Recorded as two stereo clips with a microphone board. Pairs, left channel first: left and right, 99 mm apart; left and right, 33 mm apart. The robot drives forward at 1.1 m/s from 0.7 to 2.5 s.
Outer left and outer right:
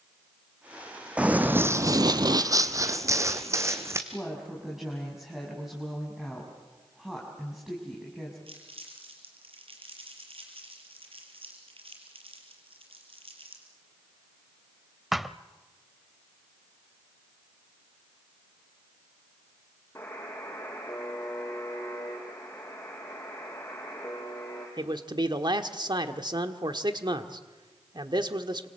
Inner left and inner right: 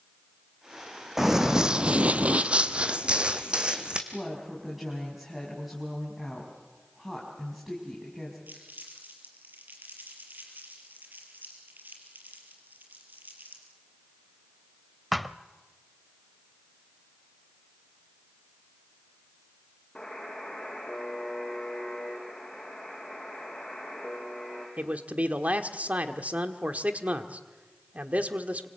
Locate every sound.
1.2 s running footsteps: 15° right (ahead or behind), 1.8 m; by 4.0 s 25° right (ahead or behind), 1.9 m
4.1 s a woman speaking: 5° right (ahead or behind), 5 m
8.5 s crumpling: 65° right (ahead or behind), 5 m
15.1 s a thud: centre (ahead or behind), 0.6 m
19.9 s a buzzer: 25° left (ahead or behind), 5.5 m
24.8 s a man speaking: 50° right (ahead or behind), 1.5 m